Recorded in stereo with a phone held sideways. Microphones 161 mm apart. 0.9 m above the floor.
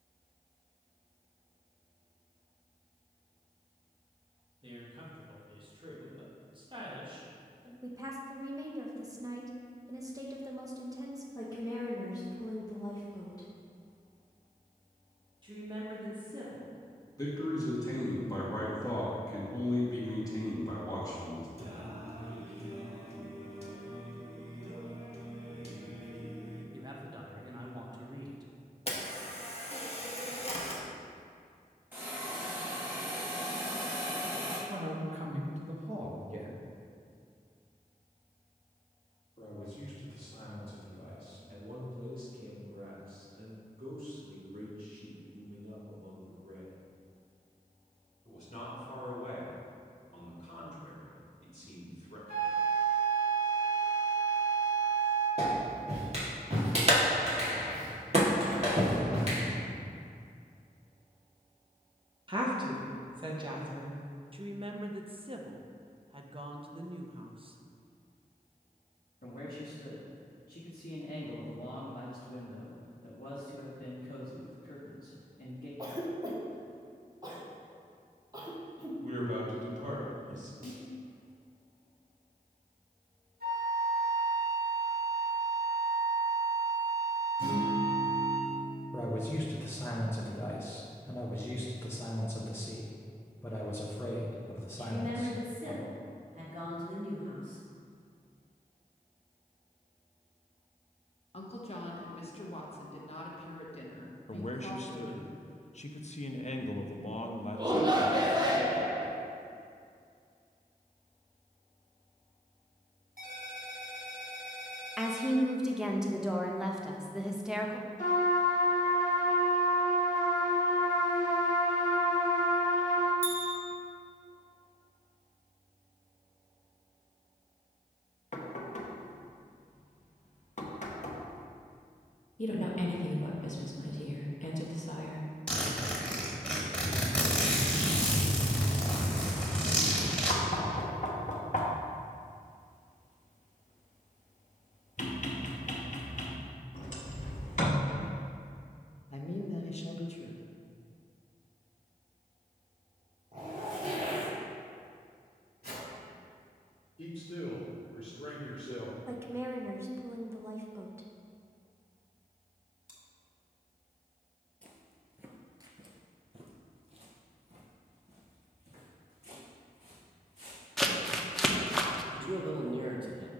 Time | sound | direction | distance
4.6 | a man speaking | 35° right (ahead or behind) | 1.3 m
7.8 | a woman speaking | 20° right (ahead or behind) | 0.8 m
11.3 | a woman speaking | 25° left (ahead or behind) | 0.9 m
15.4 | a woman speaking | 30° right (ahead or behind) | 1.1 m
17.2 | a man speaking | 25° left (ahead or behind) | 1.6 m
21.6 | singing | 45° right (ahead or behind) | 1.0 m
26.7 | a man speaking | 25° right (ahead or behind) | 0.7 m
28.9 | a camera shutter | 40° left (ahead or behind) | 1.0 m
31.9 | a hiss | 10° right (ahead or behind) | 1.7 m
34.7 | a man speaking | 45° right (ahead or behind) | 0.9 m
39.4 | a man speaking | 40° left (ahead or behind) | 1.8 m
41.5 | a man speaking | 70° right (ahead or behind) | 1.8 m
48.2 | a man speaking | 50° left (ahead or behind) | 2 m
52.3 | a flute | 60° right (ahead or behind) | 1.7 m
55.4 | a clap | 45° right (ahead or behind) | 1.9 m
62.3 | a woman speaking | 30° right (ahead or behind) | 0.9 m
64.3 | a woman speaking | 35° right (ahead or behind) | 0.5 m
69.2 | a man speaking | 70° left (ahead or behind) | 1.1 m
75.8 | a cough | 25° right (ahead or behind) | 1.4 m
79.0 | a man speaking | 55° right (ahead or behind) | 1.6 m
80.6 | a snare drum | 65° right (ahead or behind) | 1.6 m
83.4 | a flute | 70° right (ahead or behind) | 1.4 m
87.4 | a guitar | 35° right (ahead or behind) | 2.5 m
88.9 | a man speaking | 15° left (ahead or behind) | 0.6 m
94.8 | a woman speaking | 50° right (ahead or behind) | 2 m
101.3 | a woman speaking | 40° left (ahead or behind) | 0.9 m
104.3 | a man speaking | 45° left (ahead or behind) | 0.5 m
107.6 | a shout | 25° right (ahead or behind) | 0.7 m
113.2 | a ringtone | 75° right (ahead or behind) | 2.5 m
115.0 | a woman speaking | 5° right (ahead or behind) | 0.7 m
118.0 | a trumpet | 55° left (ahead or behind) | 1.5 m
123.2 | a bell | 15° left (ahead or behind) | 0.8 m
128.3 | knocking | 50° left (ahead or behind) | 0.7 m
132.4 | a woman speaking | 55° left (ahead or behind) | 1.0 m
135.5 | a zipper | 5° left (ahead or behind) | 1.3 m
140.3 | knocking | 55° left (ahead or behind) | 0.7 m
146.7 | a sliding door | 55° left (ahead or behind) | 1.2 m
149.1 | a man speaking | 45° left (ahead or behind) | 0.7 m
153.3 | a zipper | 55° right (ahead or behind) | 1.5 m
155.6 | a whoosh | 85° right | 1.7 m
157.0 | a man speaking | 45° left (ahead or behind) | 1.9 m
159.1 | a woman speaking | 15° right (ahead or behind) | 0.6 m
162.9 | chewing | 60° left (ahead or behind) | 1.1 m
164.6 | footsteps | 10° left (ahead or behind) | 1.0 m
170.8 | crumpling | centre (ahead or behind) | 0.5 m
172.1 | a man speaking | 35° right (ahead or behind) | 0.8 m